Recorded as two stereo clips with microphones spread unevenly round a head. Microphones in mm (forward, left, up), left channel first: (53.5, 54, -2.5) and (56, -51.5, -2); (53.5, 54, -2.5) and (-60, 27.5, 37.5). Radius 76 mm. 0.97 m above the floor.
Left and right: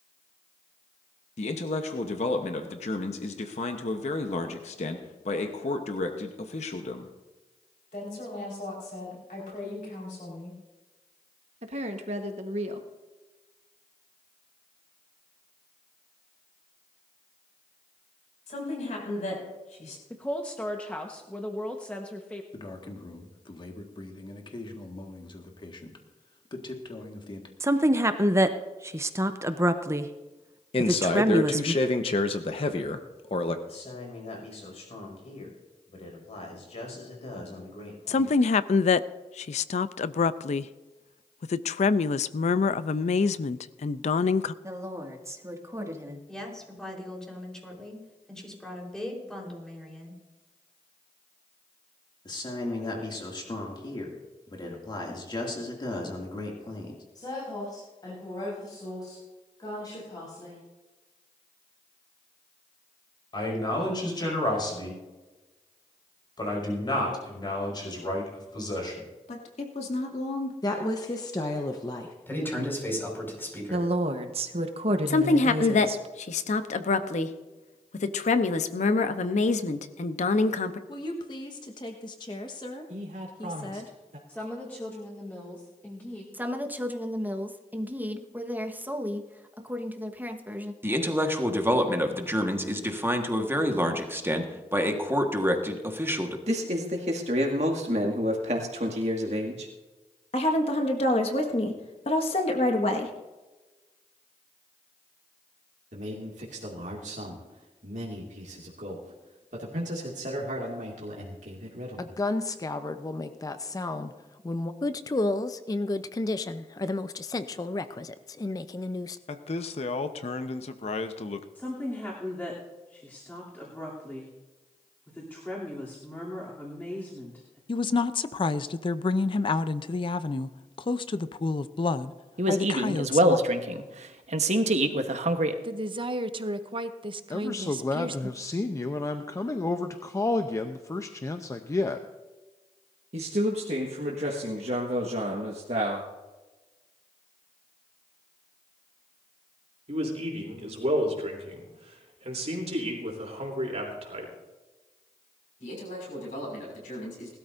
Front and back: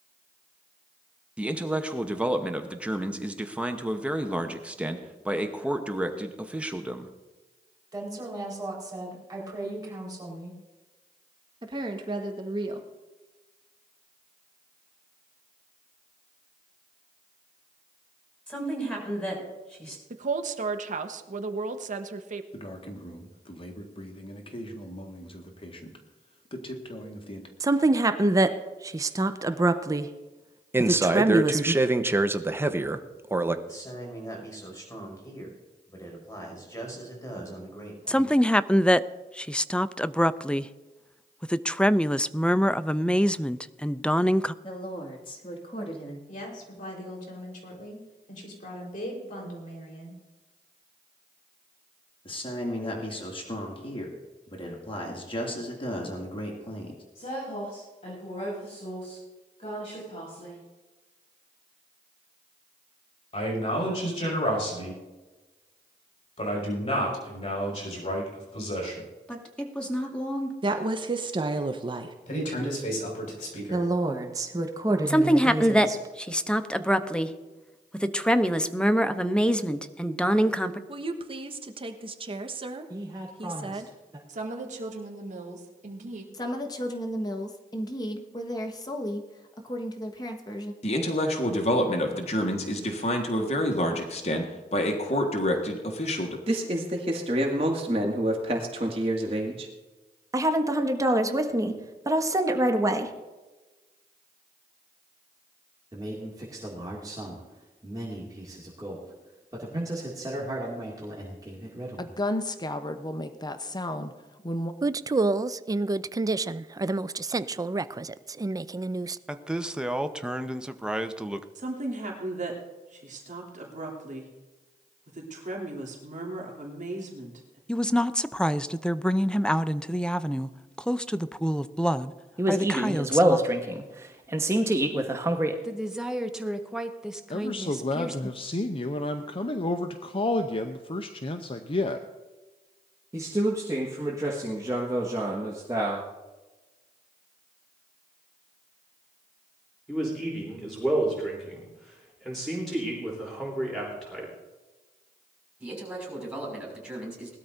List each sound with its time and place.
1.4 s a man speaking: 105° left, 1.0 m
7.9 s a woman speaking: 130° left, 4.5 m
11.6 s a woman speaking: 100° right, 1.3 m
18.5 s a woman speaking: 95° left, 6.5 m
20.1 s a woman speaking: 170° left, 1.1 m
22.5 s a man speaking: 50° left, 1.8 m
27.6 s a woman speaking: 95° right, 0.6 m
30.7 s a man speaking: 110° left, 0.9 m
33.7 s a man speaking: 75° left, 6 m
38.1 s a woman speaking: 90° left, 0.5 m
44.6 s a woman speaking: 30° right, 2 m
46.3 s a woman speaking: 10° left, 4 m
52.2 s a man speaking: 50° left, 2.5 m
57.1 s a woman speaking: 40° left, 7.5 m
63.3 s a man speaking: 45° left, 6 m
69.3 s a woman speaking: 90° left, 2.5 m
70.6 s a woman speaking: 140° left, 0.9 m
72.3 s a man speaking: 20° left, 6 m
73.7 s a woman speaking: 95° right, 1.1 m
75.1 s a woman speaking: 90° left, 0.9 m
80.9 s a woman speaking: 145° left, 1.2 m
82.9 s a man speaking: 100° right, 3 m
84.3 s a woman speaking: 170° left, 2.5 m
86.3 s a woman speaking: 20° right, 1.3 m
90.8 s a man speaking: 20° right, 1.6 m
96.5 s a man speaking: 110° right, 1.9 m
100.3 s a woman speaking: 120° left, 1.5 m
105.9 s a man speaking: 95° right, 2.5 m
112.0 s a woman speaking: 40° left, 0.8 m
114.8 s a woman speaking: 125° left, 0.5 m
119.3 s a man speaking: 100° left, 0.9 m
121.5 s a woman speaking: 170° left, 3 m
127.7 s a woman speaking: 75° left, 0.6 m
132.4 s a man speaking: 90° right, 1.2 m
135.6 s a woman speaking: 70° right, 0.8 m
137.3 s a man speaking: 35° left, 0.7 m
143.1 s a man speaking: 90° right, 1.4 m
149.9 s a man speaking: 70° right, 3.5 m
155.6 s a man speaking: 110° left, 6 m